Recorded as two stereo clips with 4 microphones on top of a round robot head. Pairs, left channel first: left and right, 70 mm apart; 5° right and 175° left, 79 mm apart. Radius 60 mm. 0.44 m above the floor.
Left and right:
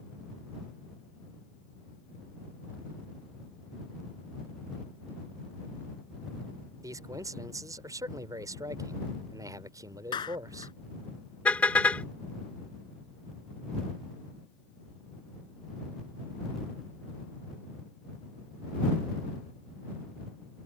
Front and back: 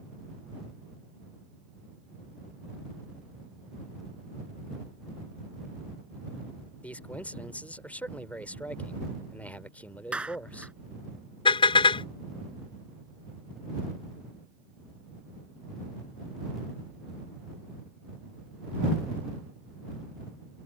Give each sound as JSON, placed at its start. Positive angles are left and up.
{"t": 6.8, "sound": "a man speaking", "azimuth_deg": -75}
{"t": 10.1, "sound": "a clap", "azimuth_deg": 100}
{"t": 11.4, "sound": "a car horn", "azimuth_deg": 10}